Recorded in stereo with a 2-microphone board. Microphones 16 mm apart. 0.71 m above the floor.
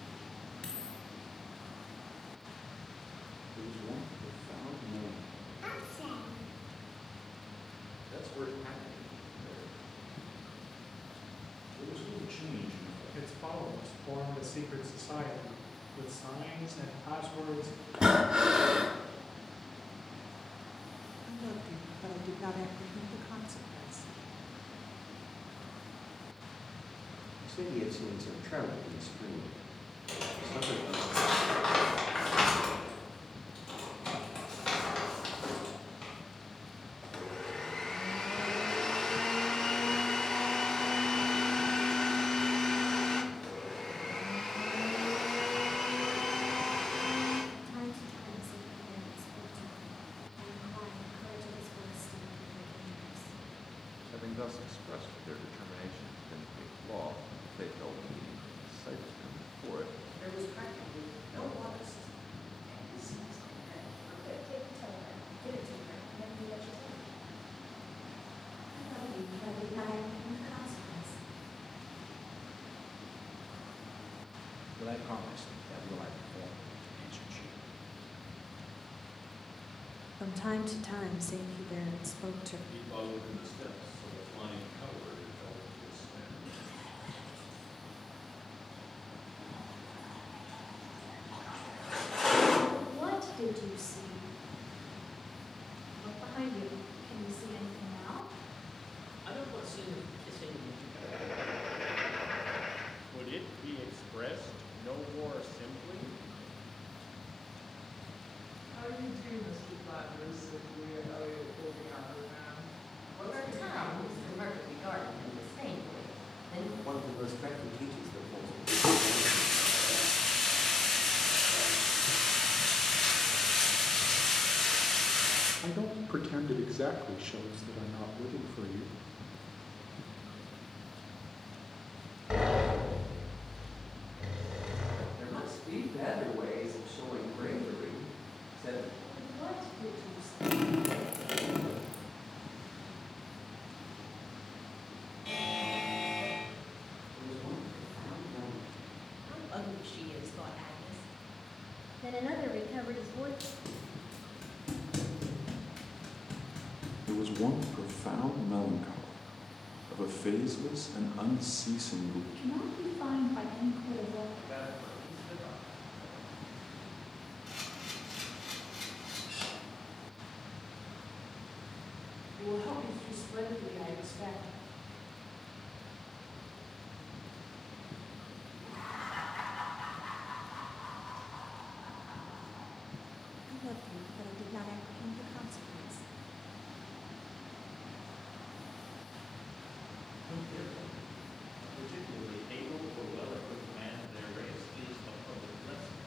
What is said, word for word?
That's where it happened. There was a little change. It's followers formed a secret society with signs and passwords. I loved you, but I did not apprehend the consequence. He said he had seen some trout in the stream. Having thus expressed their determination to vindicate the law, they held a meeting in Cyprus for it. There was practically no water system. Take the telegram, give it to her, and then do what you want. I love you, but I did not have any consequence. Well, I promise that will I perform, answered she. From time to time, Saint Hubert spoke to her. He followed in the steps. Flying cover and fell into his stand. What did you see? Look behind you. Can you see anything now? I don't want to see him kissing you. Would it be expressed no more simply? How do you do, Mister Flanders, if we are how you're holding out her hand? What are the times? Perfectly guarded in the same way. Then one of the most dreadful teachers that was I don't pretend it exactly shows that I'm not living for you. There must be better ways of showing bravery. Said, what did you say? Then another recovered his voice. There was one profound melancholy of a phaseless and unceasing grief. Cannot be defined by any code of law. You will help me through splendidly, I expect. But I did not apprehend the consequence. No different. Particularly able or well-equipped man of their race is a public lesson.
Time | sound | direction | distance
0.6 | a dropped coin | 60° left (ahead or behind) | 1.4 m
3.5 | a man speaking | 45° right (ahead or behind) | 0.8 m
5.6 | a child speaking | 25° left (ahead or behind) | 1.4 m
8.1 | a man speaking | 60° left (ahead or behind) | 2 m
11.7 | a man speaking | 65° left (ahead or behind) | 2.5 m
13.1 | a man speaking | 35° left (ahead or behind) | 1.3 m
17.9 | breathing | 45° right (ahead or behind) | 0.9 m
21.2 | a woman speaking | 15° right (ahead or behind) | 0.7 m
27.4 | a man speaking | 50° left (ahead or behind) | 1.3 m
30.1 | crumpling | 75° left (ahead or behind) | 2.5 m
37.0 | a blender | 55° left (ahead or behind) | 0.7 m
43.3 | a blender | 75° left (ahead or behind) | 1.6 m
47.5 | a woman speaking | 25° left (ahead or behind) | 1.7 m
54.1 | a man speaking | 30° right (ahead or behind) | 0.5 m
60.2 | a man speaking | 25° left (ahead or behind) | 3.5 m
64.2 | a woman speaking | 25° left (ahead or behind) | 3 m
68.7 | a woman speaking | 40° left (ahead or behind) | 2.5 m
74.8 | a man speaking | 10° left (ahead or behind) | 0.8 m
80.2 | a woman speaking | 10° left (ahead or behind) | 0.6 m
82.7 | a man speaking | 60° left (ahead or behind) | 2.0 m
86.5 | a splash | 85° left | 3.5 m
92.7 | a woman speaking | 45° left (ahead or behind) | 1.7 m
96.0 | a woman speaking | 75° left (ahead or behind) | 1.7 m
99.2 | a man speaking | 50° left (ahead or behind) | 1.7 m
100.9 | writing | 60° left (ahead or behind) | 3 m
103.1 | a man speaking | 30° left (ahead or behind) | 0.6 m
108.8 | a woman speaking | 45° left (ahead or behind) | 2 m
113.3 | a woman speaking | 55° left (ahead or behind) | 3.5 m
116.8 | a man speaking | 65° left (ahead or behind) | 1.5 m
118.7 | frying | 55° left (ahead or behind) | 1.5 m
125.6 | a man speaking | 55° right (ahead or behind) | 0.7 m
132.3 | a sliding door | 50° right (ahead or behind) | 1.1 m
135.2 | a woman speaking | 40° left (ahead or behind) | 1.6 m
139.0 | a woman speaking | 75° left (ahead or behind) | 3.5 m
140.4 | dripping | 15° right (ahead or behind) | 0.7 m
145.2 | a buzzer | 10° left (ahead or behind) | 1.9 m
147.2 | a man speaking | 55° left (ahead or behind) | 2.5 m
149.3 | a woman speaking | centre (ahead or behind) | 1.1 m
152.0 | a woman speaking | 40° right (ahead or behind) | 0.7 m
153.4 | tape being pulled | 50° left (ahead or behind) | 1.5 m
157.1 | a man speaking | 5° left (ahead or behind) | 0.8 m
162.3 | a woman speaking | 40° left (ahead or behind) | 1.5 m
164.3 | a man speaking | 50° left (ahead or behind) | 3 m
167.5 | a camera shutter | 15° left (ahead or behind) | 2.5 m
172.4 | a woman speaking | 75° left (ahead or behind) | 2 m
178.6 | laughter | 60° left (ahead or behind) | 2 m
183.5 | a woman speaking | 10° left (ahead or behind) | 0.8 m
190.3 | a man speaking | 75° left (ahead or behind) | 2.5 m